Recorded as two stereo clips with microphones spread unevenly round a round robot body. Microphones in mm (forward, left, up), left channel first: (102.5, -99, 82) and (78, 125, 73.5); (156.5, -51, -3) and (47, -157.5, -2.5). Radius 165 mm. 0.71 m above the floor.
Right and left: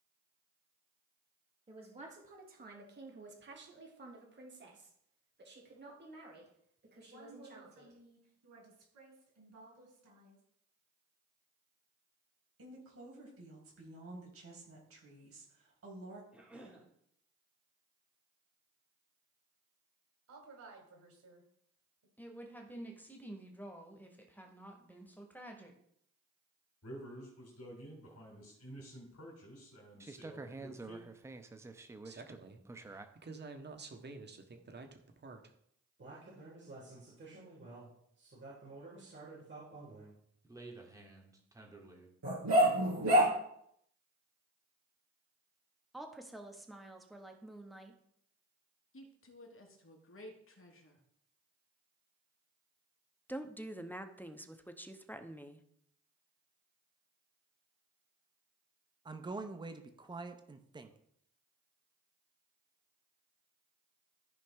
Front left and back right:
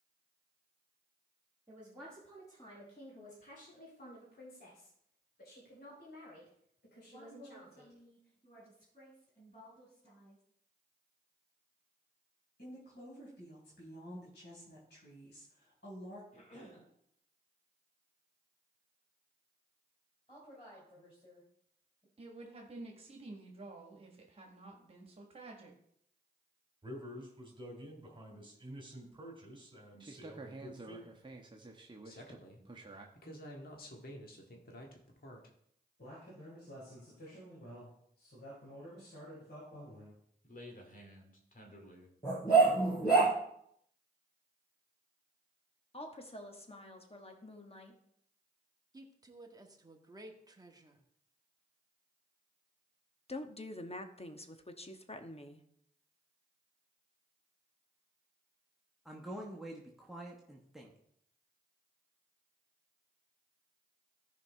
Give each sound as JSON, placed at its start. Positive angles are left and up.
{"t": 1.7, "sound": "a man speaking", "azimuth_deg": 150, "distance_m": 1.3}
{"t": 7.1, "sound": "a woman speaking", "azimuth_deg": 110, "distance_m": 4.5}
{"t": 12.6, "sound": "a woman speaking", "azimuth_deg": 75, "distance_m": 4.0}
{"t": 16.3, "sound": "a cough", "azimuth_deg": 10, "distance_m": 2.5}
{"t": 20.3, "sound": "a woman speaking", "azimuth_deg": 120, "distance_m": 2.5}
{"t": 22.2, "sound": "a woman speaking", "azimuth_deg": -165, "distance_m": 1.3}
{"t": 26.8, "sound": "a man speaking", "azimuth_deg": -80, "distance_m": 3.0}
{"t": 30.0, "sound": "a man speaking", "azimuth_deg": 170, "distance_m": 0.6}
{"t": 32.0, "sound": "a man speaking", "azimuth_deg": 60, "distance_m": 1.4}
{"t": 36.0, "sound": "a man speaking", "azimuth_deg": 65, "distance_m": 4.0}
{"t": 40.4, "sound": "a man speaking", "azimuth_deg": 20, "distance_m": 2.5}
{"t": 42.2, "sound": "a dog barking", "azimuth_deg": 110, "distance_m": 5.0}
{"t": 45.9, "sound": "a woman speaking", "azimuth_deg": 10, "distance_m": 1.5}
{"t": 48.9, "sound": "a woman speaking", "azimuth_deg": -75, "distance_m": 1.6}
{"t": 53.3, "sound": "a woman speaking", "azimuth_deg": 0, "distance_m": 1.0}
{"t": 59.0, "sound": "a man speaking", "azimuth_deg": 135, "distance_m": 0.8}